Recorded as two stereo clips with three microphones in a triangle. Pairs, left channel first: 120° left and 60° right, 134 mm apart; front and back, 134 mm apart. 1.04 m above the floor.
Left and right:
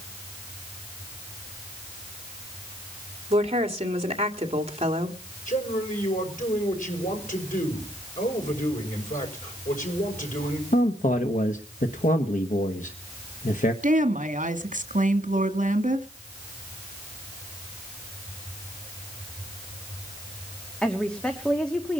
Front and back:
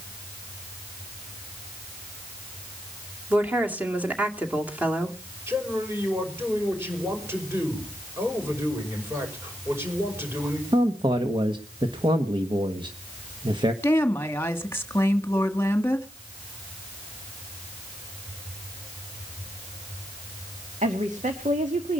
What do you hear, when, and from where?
3.3 s a woman speaking: 100° right, 2.5 m
5.5 s a man speaking: 110° left, 6 m
10.7 s a man speaking: 130° left, 1.3 m
13.8 s a woman speaking: 70° right, 1.9 m
20.8 s a woman speaking: 155° right, 2.0 m